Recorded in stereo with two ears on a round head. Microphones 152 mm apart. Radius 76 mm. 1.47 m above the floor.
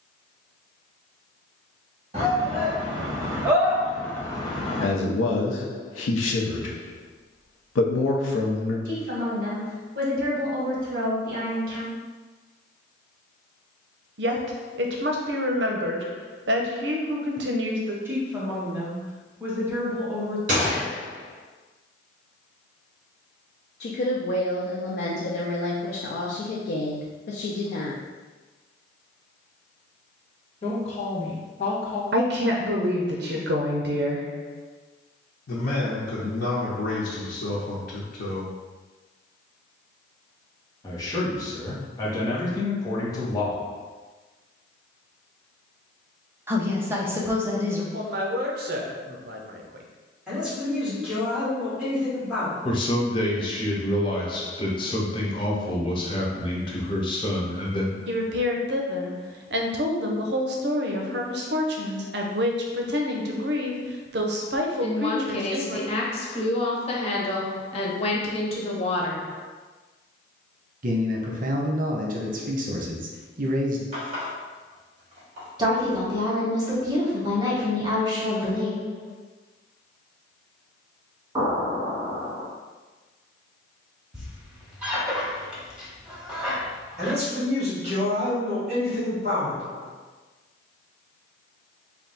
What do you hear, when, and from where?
2.1 s a shout: 40° right (ahead or behind), 1.5 m; by 4.9 s 40° left (ahead or behind), 0.9 m
4.8 s a man speaking: 85° left, 0.8 m
8.8 s a woman speaking: 55° right (ahead or behind), 1.2 m
14.2 s a woman speaking: 70° right (ahead or behind), 0.7 m
18.1 s a woman speaking: 15° right (ahead or behind), 1.0 m
20.5 s a gunshot: 50° right (ahead or behind), 1.7 m
23.8 s a woman speaking: 65° left (ahead or behind), 0.6 m
30.6 s a woman speaking: 40° left (ahead or behind), 1.2 m
32.1 s a woman speaking: 65° right (ahead or behind), 0.6 m
35.5 s a man speaking: 70° left (ahead or behind), 0.9 m
40.8 s a man speaking: 20° left (ahead or behind), 1.1 m
46.5 s a woman speaking: 15° right (ahead or behind), 0.7 m
47.9 s a man speaking: 60° right (ahead or behind), 0.6 m
50.3 s a man speaking: 5° right (ahead or behind), 1.8 m
52.6 s a man speaking: 30° left (ahead or behind), 0.9 m
58.1 s a woman speaking: 65° right (ahead or behind), 0.6 m
64.8 s a woman speaking: 35° left (ahead or behind), 1.0 m
70.8 s a man speaking: 50° right (ahead or behind), 0.6 m
73.9 s a running tap: 40° right (ahead or behind), 1.8 m
75.6 s a woman speaking: 25° right (ahead or behind), 1.2 m
81.3 s an explosion: 20° right (ahead or behind), 2.0 m
84.1 s a squeak: 5° right (ahead or behind), 1.2 m
87.0 s a man speaking: 40° right (ahead or behind), 1.8 m